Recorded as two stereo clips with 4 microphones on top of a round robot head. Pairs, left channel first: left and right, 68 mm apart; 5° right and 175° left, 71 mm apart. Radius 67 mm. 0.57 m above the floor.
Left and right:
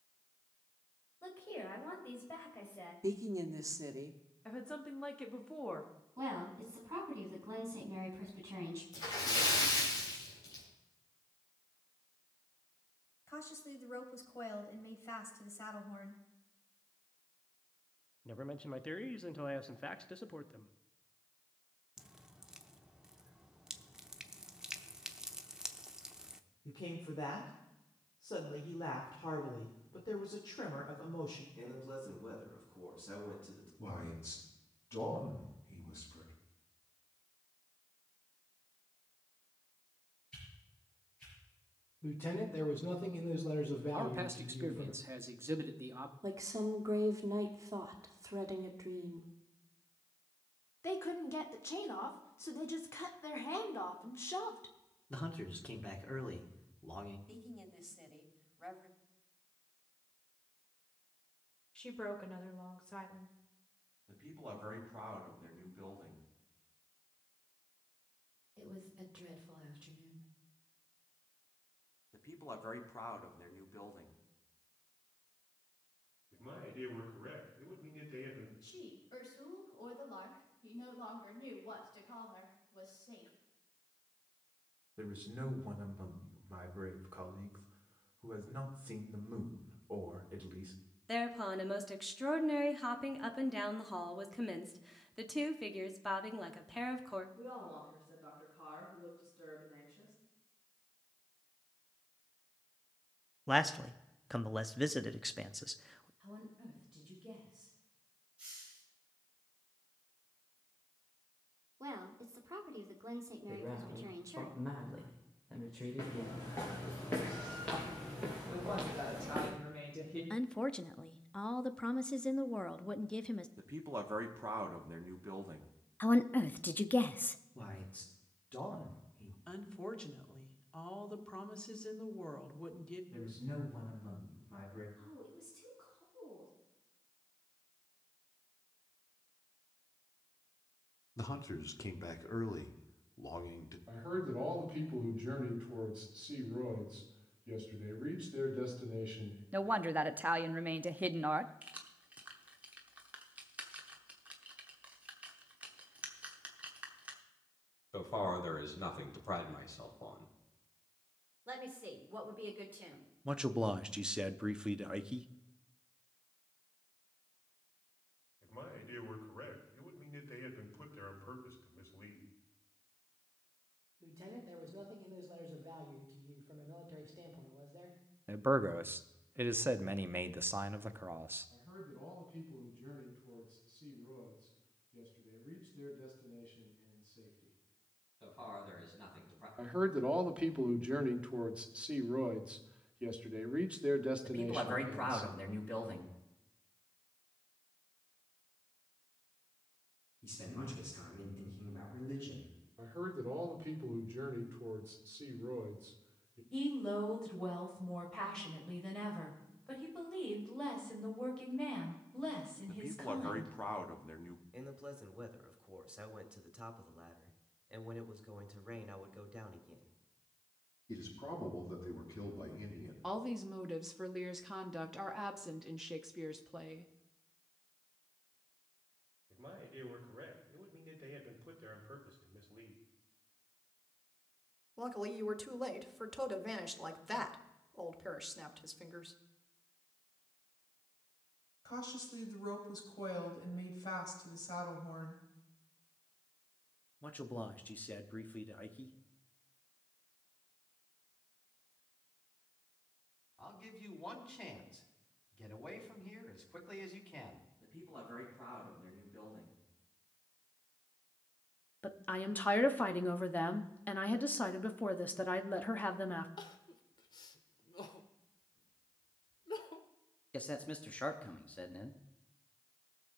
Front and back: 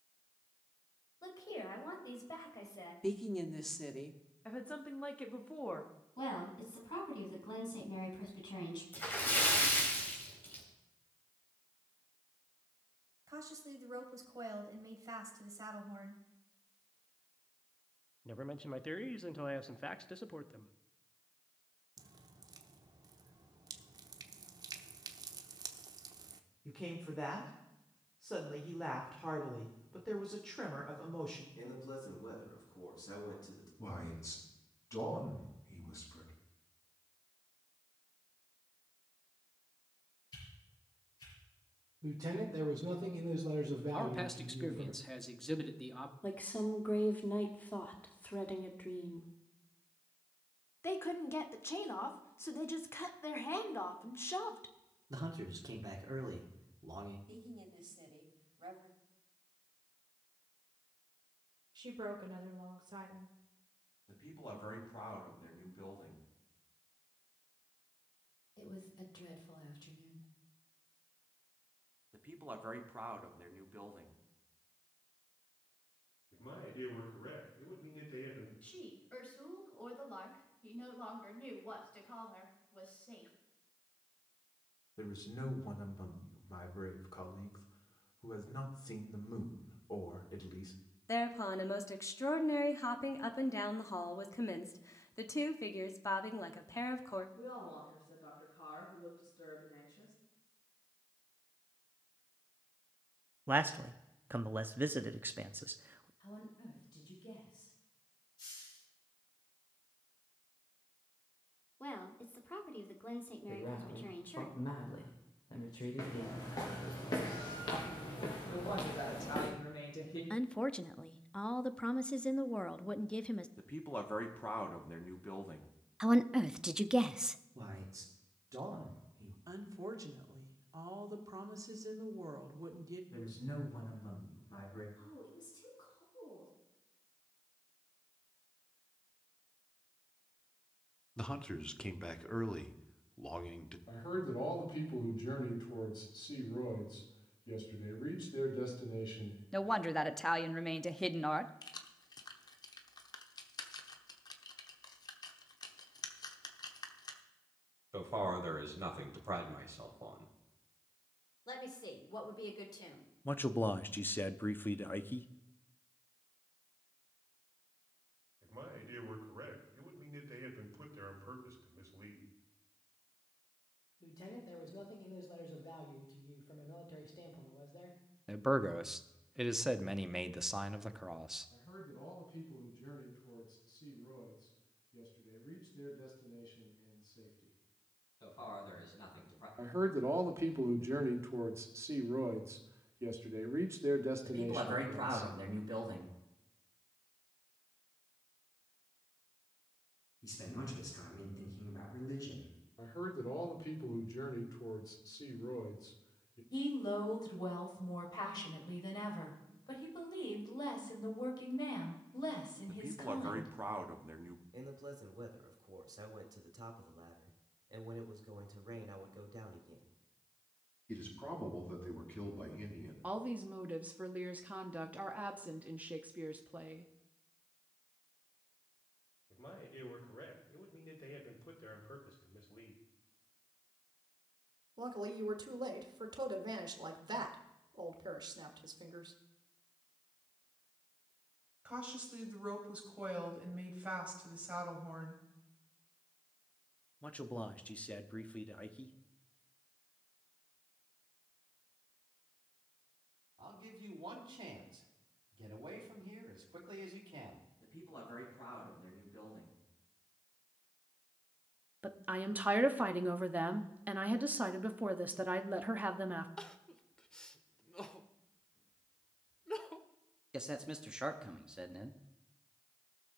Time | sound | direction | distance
1.2 | a woman speaking | 30° left | 3 m
3.0 | a woman speaking | 90° right | 1.2 m
4.5 | a woman speaking | 35° left | 1.2 m
6.2 | a woman speaking | 30° right | 4.5 m
8.9 | a splash | 55° left | 3.5 m
13.3 | a woman speaking | 135° left | 3 m
18.2 | a man speaking | 45° left | 0.7 m
22.0 | dripping | 170° right | 0.9 m
26.6 | a man speaking | 75° left | 1.8 m
31.6 | a man speaking | 15° left | 7.5 m
33.8 | a man speaking | 30° left | 6 m
40.3 | a whoosh | 10° left | 6.5 m
42.0 | a man speaking | 140° left | 2 m
43.9 | a man speaking | 90° right | 1.2 m
46.2 | a woman speaking | 70° right | 1.4 m
50.8 | a woman speaking | 45° left | 1.6 m
55.1 | a man speaking | 155° left | 1.5 m
57.3 | a woman speaking | straight behind | 3 m
61.8 | a woman speaking | 165° left | 1.9 m
64.1 | a man speaking | 15° right | 4 m
68.6 | a woman speaking | 15° right | 3 m
72.1 | a man speaking | 115° left | 1.7 m
76.3 | a man speaking | 10° right | 7.5 m
78.6 | a woman speaking | 65° left | 4 m
85.0 | a man speaking | 25° right | 1.8 m
91.1 | a woman speaking | straight ahead | 1.1 m
97.4 | a woman speaking | 5° right | 7.5 m
103.5 | a man speaking | straight behind | 0.6 m
106.2 | a woman speaking | 10° right | 3.5 m
108.4 | a hiss | 15° right | 3.5 m
111.8 | a woman speaking | 65° right | 1.7 m
113.5 | a man speaking | 5° left | 1.9 m
116.0 | footsteps | 35° left | 4 m
118.5 | a woman speaking | 10° left | 6 m
120.3 | a woman speaking | 40° left | 0.6 m
123.6 | a man speaking | 55° right | 1.0 m
126.0 | a woman speaking | 100° left | 0.7 m
127.5 | a man speaking | 150° left | 1.9 m
129.5 | a woman speaking | 165° left | 1.8 m
133.1 | a man speaking | 15° left | 6.5 m
135.0 | a woman speaking | 10° left | 6.5 m
141.2 | a man speaking | 70° left | 1.0 m
143.9 | a man speaking | 15° right | 4 m
149.5 | a woman speaking | 80° right | 0.6 m
151.6 | keys jangling | 20° right | 1.0 m
157.9 | a man speaking | 125° left | 2.5 m
161.5 | a woman speaking | 25° right | 2 m
163.2 | a man speaking | 25° right | 0.7 m
168.4 | a man speaking | 135° left | 3 m
174.0 | a man speaking | 40° right | 1.8 m
178.3 | a man speaking | 105° right | 0.7 m
181.5 | a man speaking | 15° left | 4 m
188.2 | a man speaking | 10° left | 5.5 m
189.6 | a man speaking | 160° right | 1.6 m
194.2 | a man speaking | 150° left | 3 m
200.2 | a man speaking | 30° left | 6 m
202.8 | a man speaking | 35° right | 2.5 m
206.5 | a woman speaking | 10° left | 3 m
212.7 | a man speaking | 140° left | 1.1 m
214.5 | a man speaking | 165° right | 2 m
220.9 | a man speaking | 60° left | 5 m
223.0 | a woman speaking | 165° right | 0.9 m
229.3 | a man speaking | 30° right | 1.9 m
234.8 | a woman speaking | straight behind | 1.5 m
241.7 | a woman speaking | 100° left | 4 m
247.0 | a man speaking | 50° left | 1.0 m
253.4 | a man speaking | 170° left | 3 m
257.6 | a man speaking | 10° left | 4.5 m
261.8 | a woman speaking | 125° left | 0.9 m
266.4 | crying | 75° left | 0.9 m
270.3 | a man speaking | 115° left | 0.9 m